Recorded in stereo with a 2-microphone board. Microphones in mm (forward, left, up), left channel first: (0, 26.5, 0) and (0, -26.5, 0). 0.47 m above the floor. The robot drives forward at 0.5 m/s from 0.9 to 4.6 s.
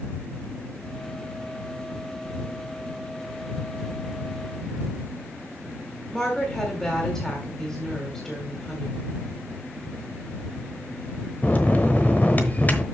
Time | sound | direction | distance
6.1 | a woman speaking | 10° left (ahead or behind) | 2.5 m
11.4 | a bell | 35° left (ahead or behind) | 1.0 m